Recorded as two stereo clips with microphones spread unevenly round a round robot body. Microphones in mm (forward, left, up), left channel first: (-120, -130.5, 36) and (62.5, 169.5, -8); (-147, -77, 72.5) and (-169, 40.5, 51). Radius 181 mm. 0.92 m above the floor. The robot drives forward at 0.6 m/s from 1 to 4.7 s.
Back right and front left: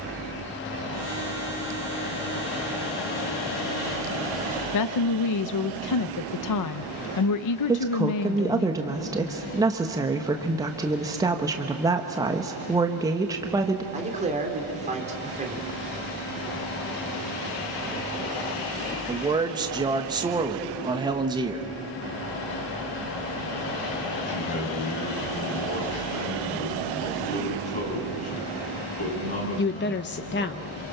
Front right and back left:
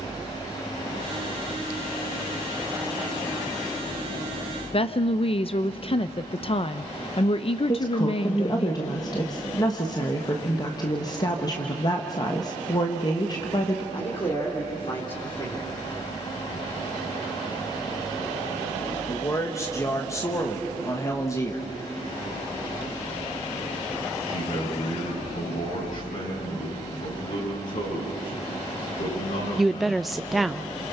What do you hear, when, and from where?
4.7 s a woman speaking: 115° right, 0.6 m
7.7 s a woman speaking: 15° right, 1.0 m
13.9 s a man speaking: 15° right, 2.5 m
19.1 s a man speaking: 10° right, 1.3 m
24.3 s a man speaking: 50° right, 7.5 m
29.6 s a woman speaking: straight behind, 0.6 m